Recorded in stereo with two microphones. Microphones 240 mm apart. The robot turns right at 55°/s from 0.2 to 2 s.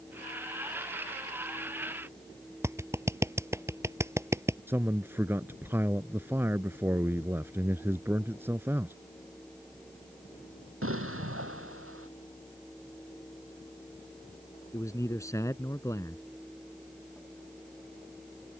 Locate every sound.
2.6 s a clap: 10° right (ahead or behind)
4.7 s a man speaking: 10° right (ahead or behind)
10.8 s an explosion: 70° right (ahead or behind)
14.7 s a man speaking: 15° left (ahead or behind)